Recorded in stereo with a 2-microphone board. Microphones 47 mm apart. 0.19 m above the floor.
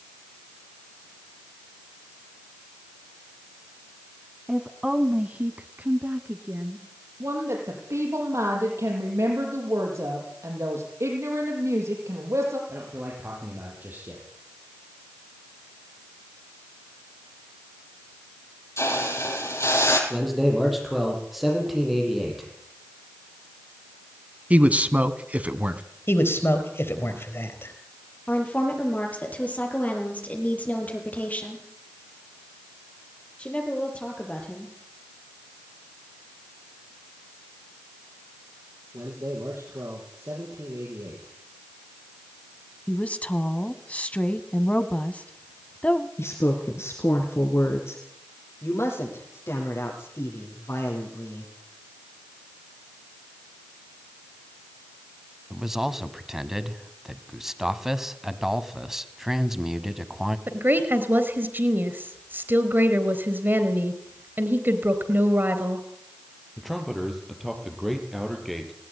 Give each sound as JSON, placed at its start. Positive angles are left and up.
{"t": 4.5, "sound": "a woman speaking", "side_deg": -10, "distance_m": 1.4}
{"t": 7.2, "sound": "a woman speaking", "side_deg": -80, "distance_m": 6.5}
{"t": 12.7, "sound": "a man speaking", "side_deg": -40, "distance_m": 6.0}
{"t": 18.8, "sound": "a hiss", "side_deg": 75, "distance_m": 4.5}
{"t": 20.1, "sound": "a man speaking", "side_deg": 0, "distance_m": 6.0}
{"t": 24.5, "sound": "a man speaking", "side_deg": -30, "distance_m": 1.6}
{"t": 26.1, "sound": "a man speaking", "side_deg": 55, "distance_m": 4.0}
{"t": 28.3, "sound": "a woman speaking", "side_deg": 35, "distance_m": 6.0}
{"t": 33.4, "sound": "a woman speaking", "side_deg": 25, "distance_m": 4.5}
{"t": 38.9, "sound": "a man speaking", "side_deg": -75, "distance_m": 5.0}
{"t": 42.9, "sound": "a woman speaking", "side_deg": 30, "distance_m": 1.3}
{"t": 46.2, "sound": "a woman speaking", "side_deg": 65, "distance_m": 2.5}
{"t": 48.6, "sound": "a man speaking", "side_deg": 65, "distance_m": 7.5}
{"t": 55.5, "sound": "a man speaking", "side_deg": -10, "distance_m": 1.4}
{"t": 60.5, "sound": "a woman speaking", "side_deg": -45, "distance_m": 3.5}
{"t": 66.6, "sound": "a man speaking", "side_deg": 0, "distance_m": 4.0}